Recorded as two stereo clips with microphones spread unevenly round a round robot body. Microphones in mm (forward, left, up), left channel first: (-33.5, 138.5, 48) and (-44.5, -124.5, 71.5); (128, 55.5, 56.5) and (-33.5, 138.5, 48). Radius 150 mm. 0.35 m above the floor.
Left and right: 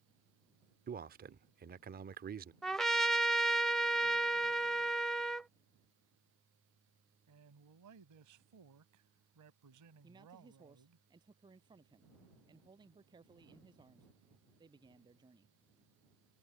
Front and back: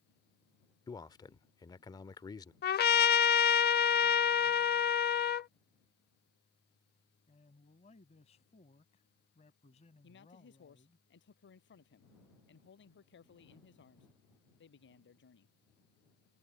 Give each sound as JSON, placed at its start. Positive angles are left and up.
{"t": 0.9, "sound": "a man speaking", "azimuth_deg": -80}
{"t": 2.6, "sound": "a trumpet", "azimuth_deg": 0}
{"t": 7.3, "sound": "a man speaking", "azimuth_deg": -90}
{"t": 10.0, "sound": "a man speaking", "azimuth_deg": -15}